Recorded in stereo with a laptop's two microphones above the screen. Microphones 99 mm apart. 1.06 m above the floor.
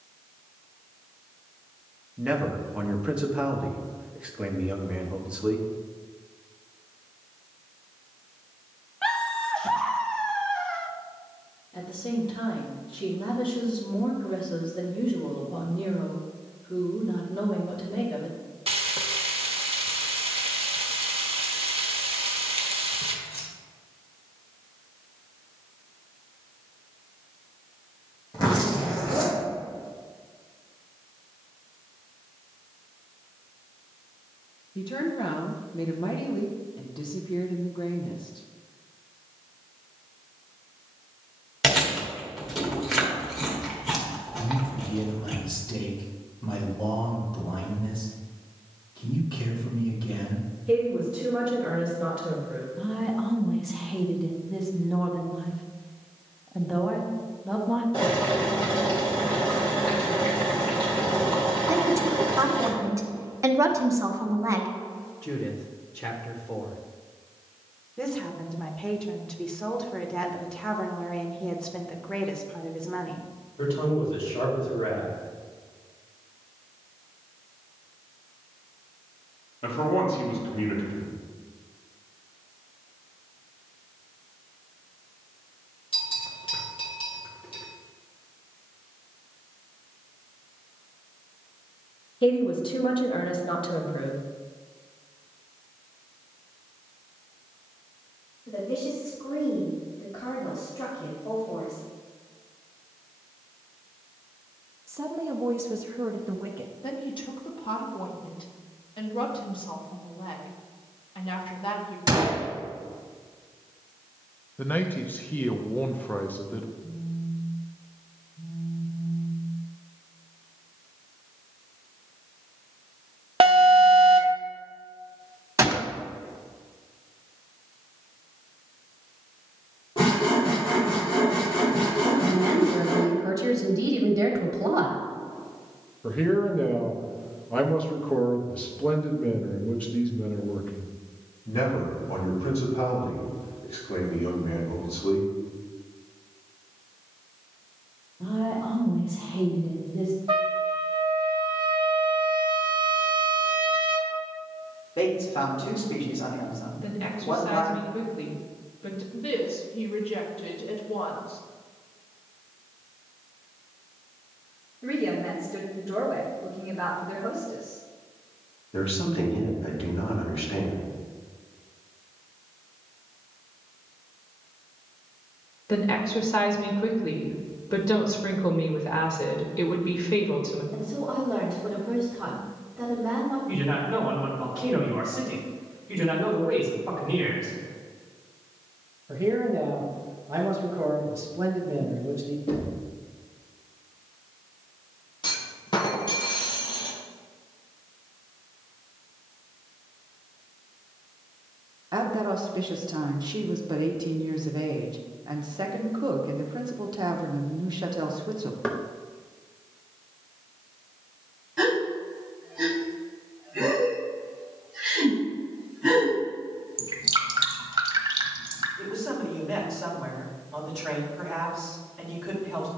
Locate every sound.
2.2 s a man speaking: 10° right (ahead or behind), 0.8 m
9.0 s laughter: 10° left (ahead or behind), 0.8 m
11.7 s a woman speaking: 55° left (ahead or behind), 1.5 m
18.7 s frying: 70° right (ahead or behind), 0.8 m
23.2 s keys jangling: 70° left (ahead or behind), 1.9 m
28.3 s a zipper: 45° left (ahead or behind), 1.6 m
34.8 s a woman speaking: 50° left (ahead or behind), 0.6 m
41.6 s chewing: centre (ahead or behind), 1.3 m
44.4 s a man speaking: 50° left (ahead or behind), 1.7 m
50.7 s a woman speaking: 10° right (ahead or behind), 2.5 m
52.8 s a woman speaking: centre (ahead or behind), 0.9 m
57.9 s boiling: 60° left (ahead or behind), 2.5 m
61.7 s a woman speaking: 30° right (ahead or behind), 0.7 m
65.2 s a man speaking: 25° left (ahead or behind), 1.0 m
68.0 s a woman speaking: 10° left (ahead or behind), 1.0 m
73.6 s a man speaking: 70° left (ahead or behind), 3 m
79.6 s a man speaking: 80° left, 1.9 m
85.9 s a bell: 60° left (ahead or behind), 1.3 m
92.2 s a woman speaking: 60° left (ahead or behind), 0.8 m
98.5 s a woman speaking: 60° left (ahead or behind), 2 m
104.9 s a woman speaking: 30° right (ahead or behind), 0.6 m
106.8 s a woman speaking: 55° left (ahead or behind), 1.1 m
112.1 s a gunshot: 40° right (ahead or behind), 1.4 m
114.6 s a man speaking: 20° left (ahead or behind), 0.5 m
116.8 s a phone buzzing: 60° left (ahead or behind), 1.9 m
123.4 s an alarm: 65° right (ahead or behind), 0.7 m
125.6 s a gunshot: 30° right (ahead or behind), 1.2 m
130.0 s sawing: 60° left (ahead or behind), 1.8 m
132.0 s a woman speaking: 40° right (ahead or behind), 1.1 m
136.0 s a man speaking: 10° left (ahead or behind), 0.7 m
141.4 s a man speaking: 90° left, 2.5 m
148.2 s a woman speaking: 60° left (ahead or behind), 1.7 m
150.3 s a trumpet: 55° right (ahead or behind), 0.7 m
155.0 s a man speaking: 65° left (ahead or behind), 1.8 m
156.8 s a woman speaking: 80° left, 1.6 m
159.1 s a woman speaking: 80° left, 1.3 m
164.8 s a woman speaking: 30° left (ahead or behind), 1.5 m
168.7 s a man speaking: 75° left (ahead or behind), 1.7 m
175.7 s a woman speaking: 35° left (ahead or behind), 1.2 m
180.7 s a woman speaking: 5° right (ahead or behind), 1.4 m
183.5 s a man speaking: centre (ahead or behind), 1.8 m
189.1 s a man speaking: 30° right (ahead or behind), 1.2 m
192.5 s knocking: 80° left, 1.4 m
195.2 s a clunk: 50° left (ahead or behind), 0.7 m
201.9 s a woman speaking: 45° right (ahead or behind), 0.7 m
208.6 s knocking: 10° left (ahead or behind), 0.5 m
211.6 s a gasp: 5° right (ahead or behind), 1.4 m
216.8 s dripping: 50° right (ahead or behind), 1.3 m
218.8 s a man speaking: 5° left (ahead or behind), 2 m